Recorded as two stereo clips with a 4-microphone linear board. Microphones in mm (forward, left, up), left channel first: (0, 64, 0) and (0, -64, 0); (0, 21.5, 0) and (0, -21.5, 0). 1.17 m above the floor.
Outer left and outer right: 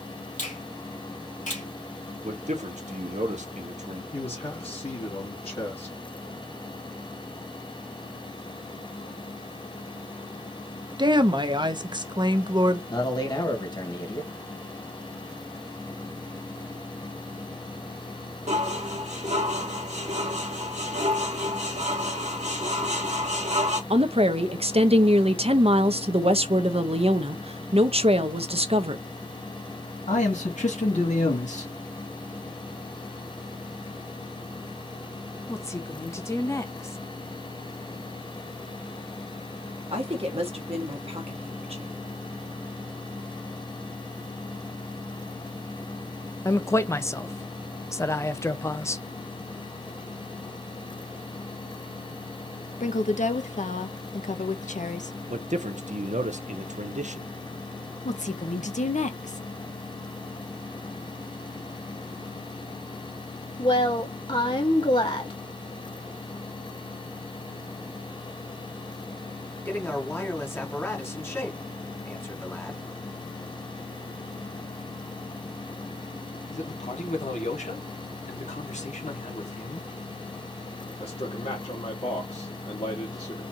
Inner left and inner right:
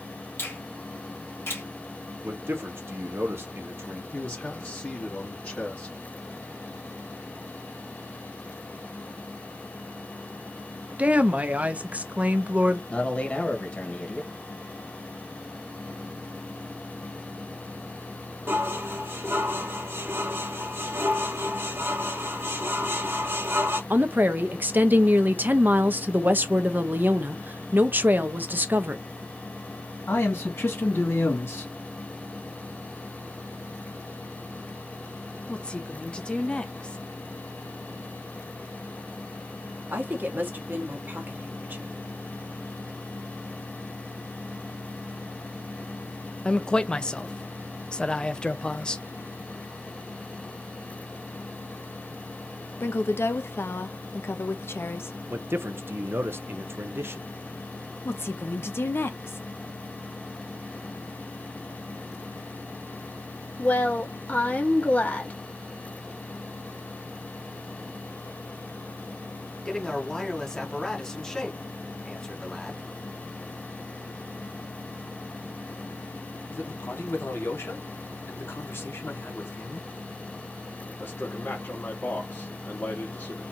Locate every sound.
0.4 s a finger snap: 80° left, 1.8 m
2.2 s a man speaking: 65° right (ahead or behind), 1.2 m
4.1 s a man speaking: 50° left (ahead or behind), 1.4 m
11.0 s a woman speaking: 35° right (ahead or behind), 0.6 m
12.9 s a man speaking: 30° left (ahead or behind), 1.7 m
18.5 s dishes clattering: 65° right (ahead or behind), 1.4 m
23.9 s a woman speaking: 50° right (ahead or behind), 0.6 m
30.1 s a man speaking: 70° left (ahead or behind), 1.8 m
35.5 s a woman speaking: 20° left (ahead or behind), 0.8 m
39.9 s a woman speaking: 50° right (ahead or behind), 1.3 m
46.5 s a man speaking: 20° left (ahead or behind), 0.6 m
52.8 s a woman speaking: 75° left (ahead or behind), 0.6 m
55.3 s a man speaking: 70° right (ahead or behind), 0.6 m
58.0 s a woman speaking: 70° left (ahead or behind), 0.8 m
63.6 s a woman speaking: 45° left (ahead or behind), 2 m
69.7 s a man speaking: 20° left (ahead or behind), 1.1 m
76.5 s a man speaking: 65° left (ahead or behind), 1.4 m
81.0 s a man speaking: 50° left (ahead or behind), 1.5 m